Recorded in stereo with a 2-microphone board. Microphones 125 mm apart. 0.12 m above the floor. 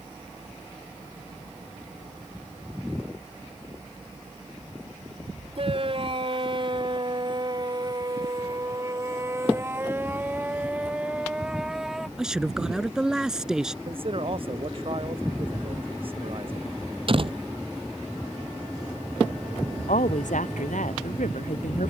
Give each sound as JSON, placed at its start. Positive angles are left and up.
{"t": 5.5, "sound": "a shout", "side_deg": -50}
{"t": 12.2, "sound": "a man speaking", "side_deg": -5}
{"t": 13.8, "sound": "a man speaking", "side_deg": -45}
{"t": 17.1, "sound": "a door slam", "side_deg": -45}
{"t": 19.9, "sound": "a woman speaking", "side_deg": 80}